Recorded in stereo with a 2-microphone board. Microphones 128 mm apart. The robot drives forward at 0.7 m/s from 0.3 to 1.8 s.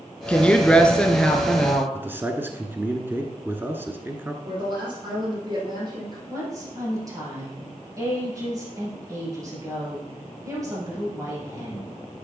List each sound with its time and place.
0.3 s a woman speaking: 10° left (ahead or behind), 1.1 m; by 1.8 s 5° left (ahead or behind), 1.8 m
1.9 s a man speaking: 15° right (ahead or behind), 1.2 m
4.5 s a woman speaking: 35° right (ahead or behind), 4 m
6.3 s a woman speaking: 25° right (ahead or behind), 6 m